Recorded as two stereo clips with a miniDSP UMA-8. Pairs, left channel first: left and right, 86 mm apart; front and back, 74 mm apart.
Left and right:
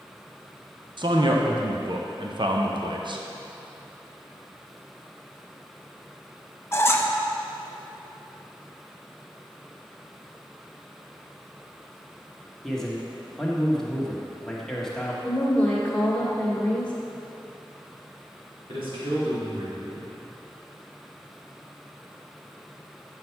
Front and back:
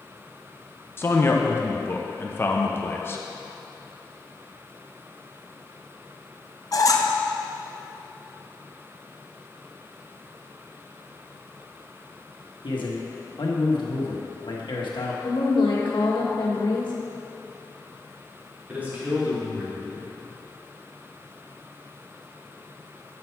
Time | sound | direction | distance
1.0 | a man speaking | 60° right | 0.7 m
6.7 | a squeak | 30° left | 0.6 m
12.6 | a man speaking | 5° left | 1.4 m
15.2 | a woman speaking | 15° left | 1.6 m
18.7 | a man speaking | 110° right | 2.5 m